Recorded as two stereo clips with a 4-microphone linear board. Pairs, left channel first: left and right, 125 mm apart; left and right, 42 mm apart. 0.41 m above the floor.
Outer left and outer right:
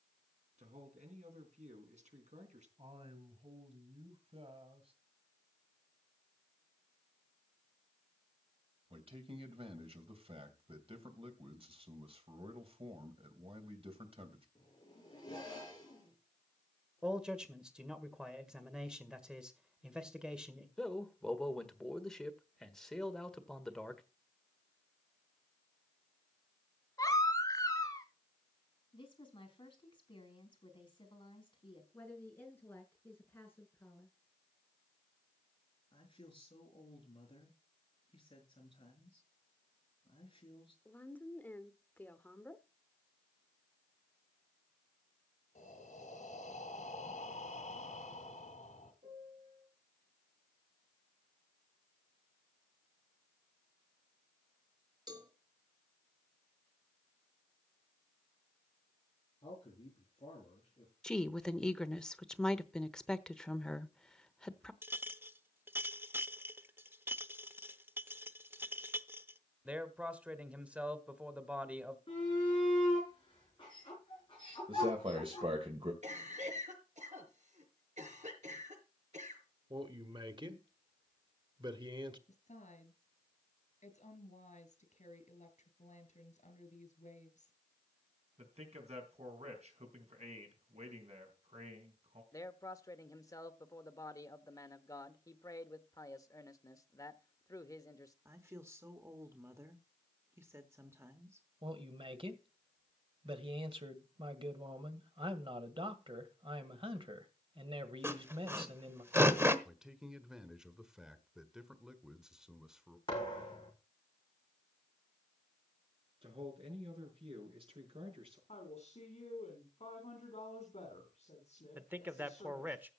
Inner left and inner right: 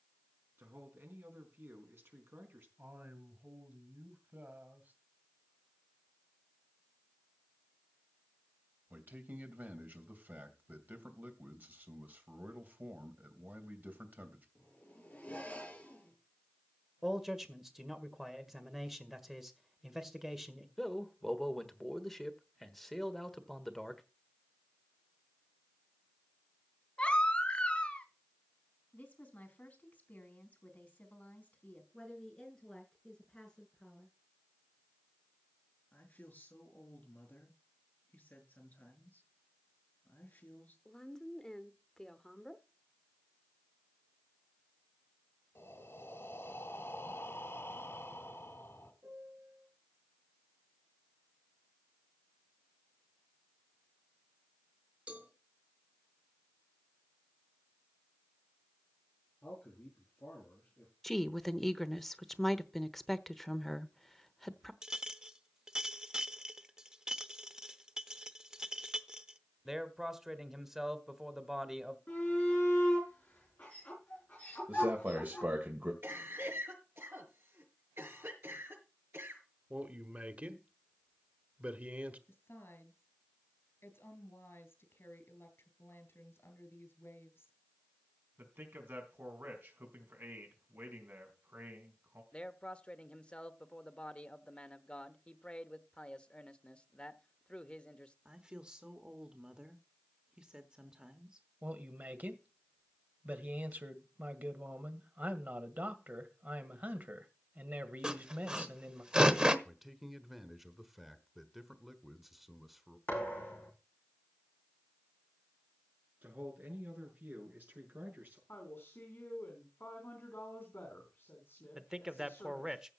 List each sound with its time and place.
0.6 s a man speaking: 70° right (ahead or behind), 4 m
2.8 s a man speaking: 50° right (ahead or behind), 2 m
8.9 s a man speaking: 50° right (ahead or behind), 2.5 m
14.6 s a zipper: 30° left (ahead or behind), 9 m
17.0 s a man speaking: 5° right (ahead or behind), 1.9 m
20.8 s a man speaking: 5° left (ahead or behind), 1.6 m
27.0 s a baby crying: 30° left (ahead or behind), 2 m
28.9 s a woman speaking: 40° left (ahead or behind), 4.5 m
31.9 s a woman speaking: 15° left (ahead or behind), 6.5 m
35.9 s a woman speaking: 40° left (ahead or behind), 5.5 m
40.9 s a woman speaking: 15° left (ahead or behind), 1.0 m
45.5 s breathing: 75° left (ahead or behind), 1.8 m
49.0 s a piano: 70° right (ahead or behind), 4 m
55.1 s a cowbell: 35° right (ahead or behind), 2 m
59.4 s a man speaking: 45° left (ahead or behind), 6 m
61.0 s a woman speaking: 5° left (ahead or behind), 0.9 m
64.8 s a clink: 20° right (ahead or behind), 0.8 m
69.7 s a man speaking: 10° right (ahead or behind), 1.2 m
72.1 s a shout: 40° left (ahead or behind), 6 m
74.7 s a man speaking: 45° right (ahead or behind), 2.5 m
76.0 s a cough: 70° right (ahead or behind), 5.5 m
79.7 s a man speaking: 40° right (ahead or behind), 1.5 m
82.3 s a woman speaking: 70° left (ahead or behind), 3.5 m
88.4 s a man speaking: 60° right (ahead or behind), 4.5 m
92.3 s a man speaking: 25° left (ahead or behind), 1.1 m
98.2 s a woman speaking: 20° right (ahead or behind), 1.2 m
101.6 s a man speaking: 45° right (ahead or behind), 1.8 m
108.0 s sawing: 20° right (ahead or behind), 1.1 m
109.7 s a man speaking: 5° right (ahead or behind), 1.4 m
113.1 s a thud: 40° left (ahead or behind), 9.5 m
116.2 s a man speaking: 45° right (ahead or behind), 6 m
118.5 s a woman speaking: 60° left (ahead or behind), 4 m
121.8 s a man speaking: 15° right (ahead or behind), 0.9 m